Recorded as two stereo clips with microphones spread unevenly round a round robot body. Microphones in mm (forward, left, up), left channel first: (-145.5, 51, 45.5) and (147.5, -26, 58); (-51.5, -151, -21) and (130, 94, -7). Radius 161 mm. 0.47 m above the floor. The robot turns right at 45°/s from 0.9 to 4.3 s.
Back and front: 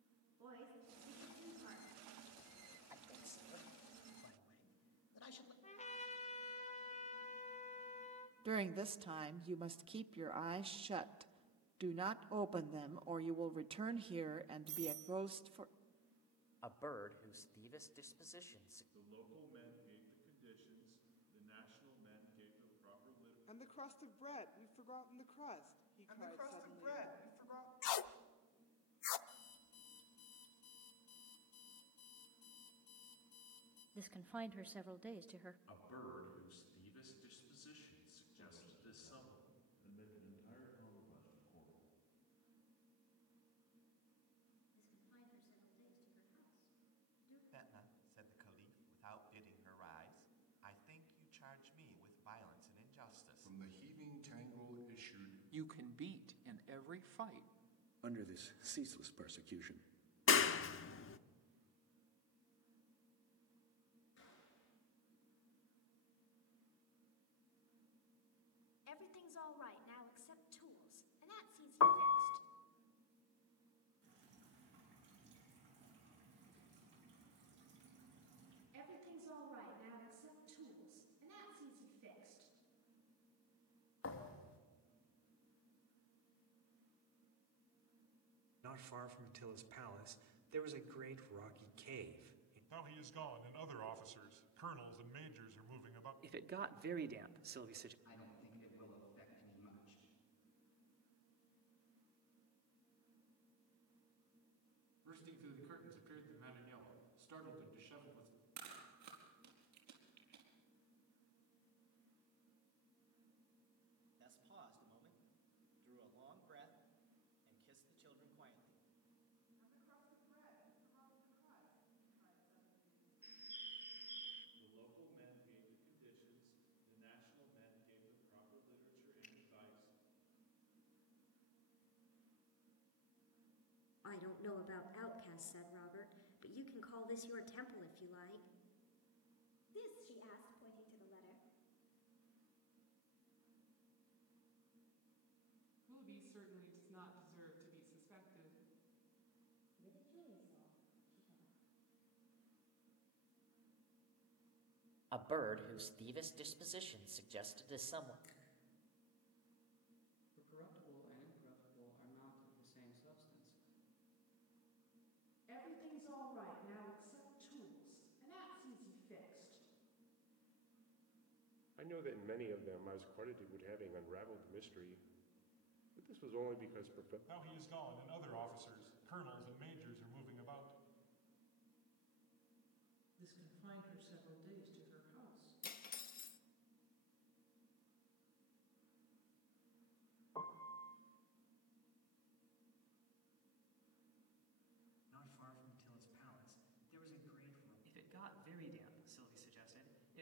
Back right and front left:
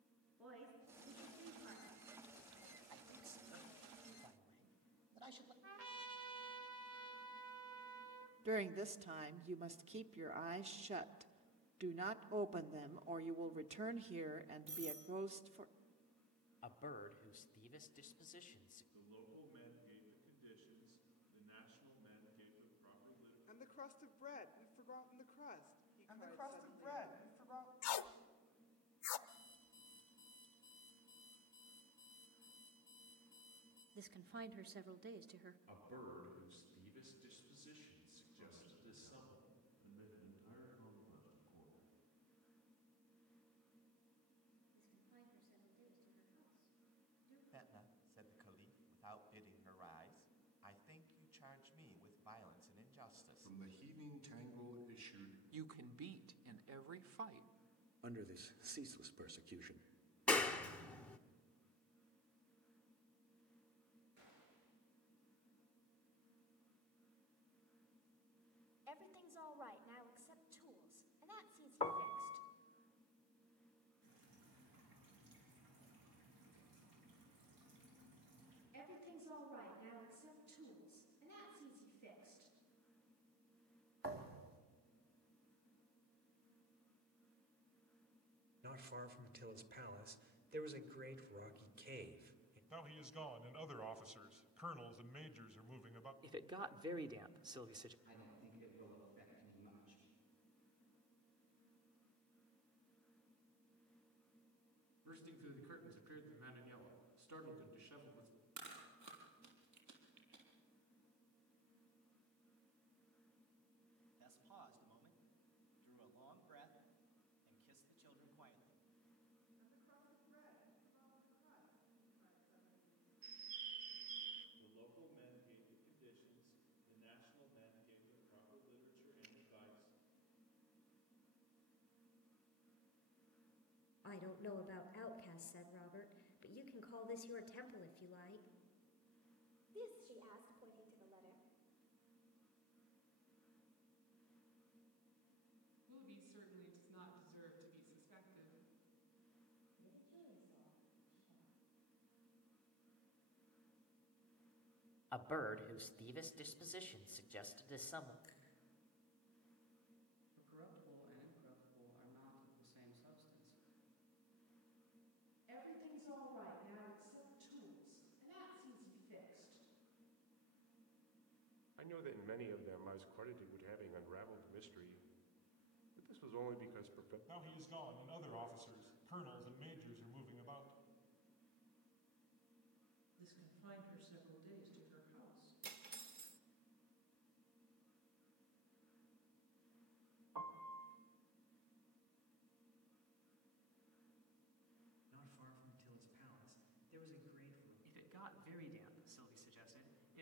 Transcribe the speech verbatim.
Boys, this is part. It's funny that I should look. During this time, you must keep your eyes shut. Do not open them, or you will return here and be a ghost for... A bird whose thievish dispositions... The local men gave the conditions, the national men gave the proper living. And the crust of bread, we've forgotten the crust. He and the crust of bread, we've forgotten... This confined her several days to her. A bird whose thievish disposition suggested this summer. And made an entire conquest of Cornwall. This confined her several days to her house. Fetnah, said the Caliph, without bidding her rise, I think you charge me with violence and injustice. From the heaving tangle issued... You can beat in every fight. Under this ceaseless persecution. Everything's all right now except tools, and that's easy fixed. Everything's all right now except tools, and that's easy fixed. Not far from Attila's palace, there was a great rocky cave. Now he is gone, and other officers, colonels and majors are moving about. If it got very damp, Sylvie suggested... I don't think it will affect me much. Bursting through the curtains appeared the man in yellow, startled and disheveled with... Tess paused a moment, drew a long breath, and kissed the children quietly. And the crust of bread, crust of crust, he cried suddenly. The local men gave the conditions, the national men gave the proper literature and advice. I don't know about outcasts, said Robert, but you can call this your temple if you like. This, she asked, pointing to the letter. Ruby certainly does not deserve to be suspected. It is Julia's law, she thought. A bird whose thievish disposition suggested to someone. The corruptible and incorruptible are not of the same substance. Everything's all right now except tools, and that's easy fixed. I know that in many of them I was credited with having unraveled the mystery, but this was only because Professor... Now he is gone, and other officers, colonels and majors are moving about. This confined her several days to her house. Not far from Attila's palace, there was a great room. If it got very damp, Sylvie suggested,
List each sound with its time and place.
0.4 s a woman speaking: 35° right, 7.5 m; by 1.9 s 5° left, 7.5 m
2.9 s a man speaking: 65° left, 2 m; by 5.5 s 130° left, 2 m
5.6 s a trumpet: 100° left, 2 m
8.4 s a woman speaking: 25° left, 0.7 m
14.7 s a doorbell: straight ahead, 2.5 m
16.6 s a man speaking: 130° right, 0.9 m
18.9 s a man speaking: 35° left, 5.5 m
23.5 s a woman speaking: 155° right, 0.7 m
26.1 s a woman speaking: 150° left, 3 m
27.8 s tape being pulled: 170° right, 0.6 m
29.3 s an alarm clock: 150° left, 8 m
34.0 s a woman speaking: 70° left, 0.7 m
35.7 s a man speaking: 120° left, 6.5 m
38.4 s a man speaking: 105° left, 4 m
44.7 s a woman speaking: 120° left, 8.5 m
47.5 s a man speaking: 30° right, 2 m
53.4 s a man speaking: 20° left, 4 m
55.5 s a woman speaking: 25° left, 1.0 m
58.0 s a man speaking: 10° left, 1.1 m
60.3 s a clap: 150° left, 0.8 m
64.2 s a gunshot: 110° left, 6 m
68.9 s a woman speaking: 135° left, 1.8 m
71.8 s a piano: 170° left, 0.8 m
74.0 s dripping: 40° left, 8.5 m
78.7 s a woman speaking: 20° left, 8.5 m
84.0 s a thud: 115° left, 2.5 m
88.6 s a man speaking: 5° right, 2 m
92.7 s a man speaking: 35° right, 1.7 m
96.2 s a man speaking: 15° right, 0.9 m
98.0 s a man speaking: 120° left, 7.5 m
105.0 s a man speaking: 20° left, 6 m
108.6 s chewing: 20° left, 4.5 m
114.2 s a man speaking: 40° left, 3 m
119.6 s a woman speaking: 10° left, 8 m
123.2 s a bird: 70° left, 1.6 m
124.6 s a man speaking: 15° left, 10 m
129.2 s a finger snap: 100° left, 3 m
134.0 s a woman speaking: straight behind, 2 m
139.7 s a woman speaking: 130° left, 1.9 m
145.9 s a woman speaking: 65° left, 6.5 m
149.8 s a woman speaking: 70° left, 8 m
155.1 s a man speaking: 60° right, 1.3 m
158.2 s a finger snap: 155° left, 4.5 m
160.4 s a man speaking: 95° left, 6.5 m
165.5 s a woman speaking: 80° left, 9.5 m
171.8 s a man speaking: 45° left, 1.3 m
177.3 s a man speaking: 15° right, 3.5 m
183.2 s a woman speaking: 40° left, 8 m
185.6 s cutlery clinking: 115° left, 0.8 m
190.3 s a piano: 85° left, 2 m
195.1 s a man speaking: 125° left, 5.5 m
197.8 s a man speaking: 30° left, 3.5 m